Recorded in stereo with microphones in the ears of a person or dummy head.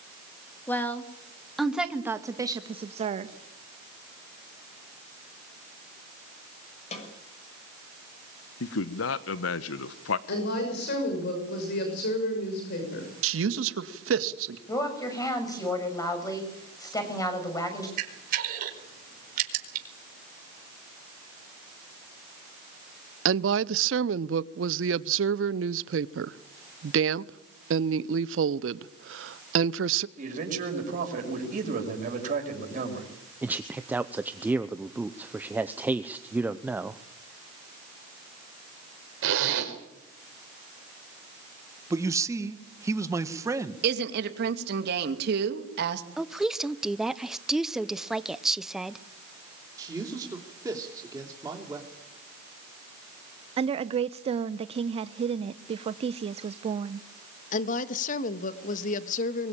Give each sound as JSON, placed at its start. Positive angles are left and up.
{"t": 0.7, "sound": "a woman speaking", "side_deg": 10, "distance_m": 2.5}
{"t": 6.9, "sound": "a snare drum", "side_deg": 35, "distance_m": 6.5}
{"t": 8.6, "sound": "a man speaking", "side_deg": 80, "distance_m": 1.2}
{"t": 10.3, "sound": "a woman speaking", "side_deg": 65, "distance_m": 6.0}
{"t": 13.2, "sound": "a man speaking", "side_deg": -85, "distance_m": 2.0}
{"t": 14.7, "sound": "a woman speaking", "side_deg": 20, "distance_m": 6.0}
{"t": 18.0, "sound": "a camera shutter", "side_deg": -55, "distance_m": 4.5}
{"t": 23.2, "sound": "a woman speaking", "side_deg": -75, "distance_m": 0.9}
{"t": 30.2, "sound": "a man speaking", "side_deg": -50, "distance_m": 6.5}
{"t": 33.4, "sound": "a man speaking", "side_deg": -10, "distance_m": 0.7}
{"t": 39.2, "sound": "a zipper", "side_deg": -85, "distance_m": 4.0}
{"t": 41.9, "sound": "a man speaking", "side_deg": -20, "distance_m": 1.8}
{"t": 43.8, "sound": "a woman speaking", "side_deg": -65, "distance_m": 2.5}
{"t": 46.2, "sound": "a woman speaking", "side_deg": 0, "distance_m": 0.8}
{"t": 49.8, "sound": "a man speaking", "side_deg": -20, "distance_m": 3.0}
{"t": 53.6, "sound": "a woman speaking", "side_deg": -35, "distance_m": 0.7}
{"t": 57.5, "sound": "a woman speaking", "side_deg": 50, "distance_m": 1.7}